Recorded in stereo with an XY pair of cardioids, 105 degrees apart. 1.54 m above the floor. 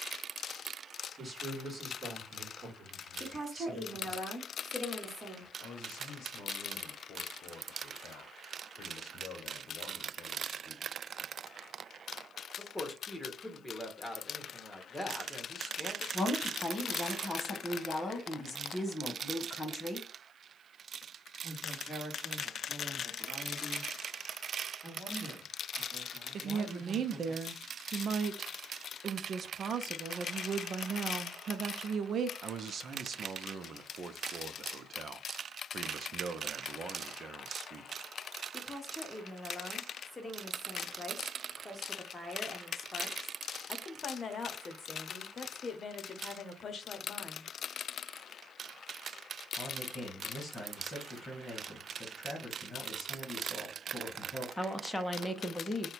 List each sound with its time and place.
1.2 s a man speaking: 30° right, 1.6 m
3.2 s a woman speaking: 35° right, 1.5 m
5.6 s a man speaking: 60° left, 0.8 m
12.6 s a man speaking: 10° left, 1.1 m
16.1 s a woman speaking: 25° left, 1.2 m
21.4 s a woman speaking: 25° right, 1.4 m
26.3 s a woman speaking: 50° right, 0.5 m
32.4 s a man speaking: 50° right, 0.6 m
38.5 s a woman speaking: 10° left, 1.0 m
43.7 s a woman speaking: 40° left, 0.8 m
49.6 s a man speaking: 20° left, 1.3 m
54.6 s a woman speaking: 5° left, 0.7 m